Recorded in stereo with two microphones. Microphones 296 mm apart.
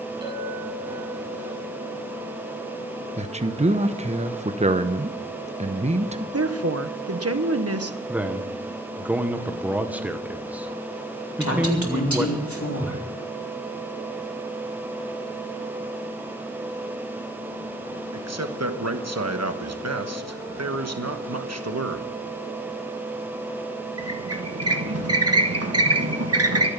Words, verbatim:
that you do not care for Derryman and mean to... Therefore, the genuineness... Then, going up a broad staircase, became what... Except that right side up is best, there is not much to learn.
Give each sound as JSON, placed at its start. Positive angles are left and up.
{"t": 0.2, "sound": "a clink", "side_deg": -20, "distance_m": 7.0}
{"t": 3.2, "sound": "a man speaking", "side_deg": -25, "distance_m": 0.9}
{"t": 6.3, "sound": "a woman speaking", "side_deg": -60, "distance_m": 1.2}
{"t": 8.1, "sound": "a man speaking", "side_deg": -5, "distance_m": 1.3}
{"t": 11.4, "sound": "a woman speaking", "side_deg": 80, "distance_m": 5.0}
{"t": 18.1, "sound": "a man speaking", "side_deg": -65, "distance_m": 1.3}
{"t": 24.0, "sound": "a squeak", "side_deg": -60, "distance_m": 1.5}